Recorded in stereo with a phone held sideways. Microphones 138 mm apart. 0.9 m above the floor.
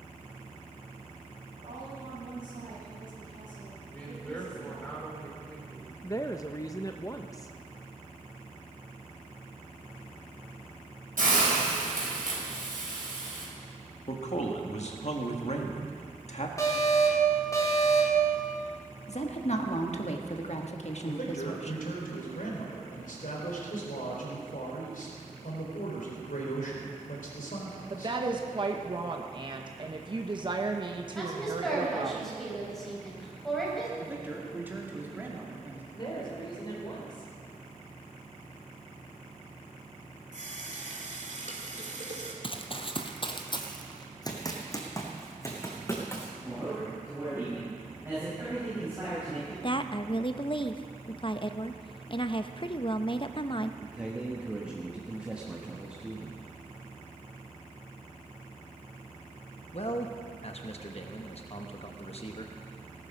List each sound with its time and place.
1.6 s a woman speaking: 75° right (ahead or behind), 7 m
3.9 s a man speaking: 10° left (ahead or behind), 4 m
6.0 s a woman speaking: 25° left (ahead or behind), 0.6 m
11.2 s a hiss: 85° right, 5.5 m
14.1 s a man speaking: 55° left (ahead or behind), 1.7 m
16.6 s an alarm: 25° left (ahead or behind), 3 m
19.1 s a woman speaking: 55° left (ahead or behind), 1.3 m
21.1 s a man speaking: 80° left, 3.5 m
27.9 s a woman speaking: 35° right (ahead or behind), 0.9 m
31.1 s a woman speaking: centre (ahead or behind), 5 m
34.0 s a man speaking: 15° right (ahead or behind), 2.5 m
35.9 s a woman speaking: 35° left (ahead or behind), 4 m
40.3 s a running tap: 65° right (ahead or behind), 2.0 m
42.4 s running footsteps: 40° left (ahead or behind), 1.1 m; by 46.3 s 20° left (ahead or behind), 4 m
46.4 s a man speaking: 20° right (ahead or behind), 7 m
49.6 s a woman speaking: 40° left (ahead or behind), 0.6 m
53.8 s a man speaking: 10° right (ahead or behind), 1.3 m
59.7 s a man speaking: 50° left (ahead or behind), 1.0 m